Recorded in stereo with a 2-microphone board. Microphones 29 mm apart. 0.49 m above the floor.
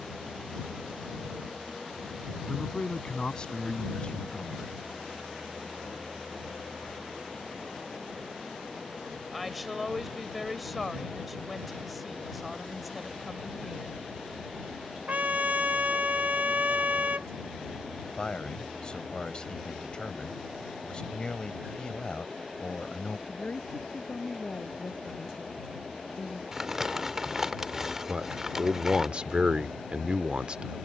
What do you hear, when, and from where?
2.5 s a man speaking: 20° left (ahead or behind); by 4.8 s 50° left (ahead or behind)
9.3 s a woman speaking: centre (ahead or behind)
15.1 s a trumpet: 60° right (ahead or behind)
18.0 s a man speaking: 35° left (ahead or behind)
23.3 s a woman speaking: 45° left (ahead or behind)
26.5 s crumpling: 15° right (ahead or behind)
28.1 s a man speaking: 35° right (ahead or behind)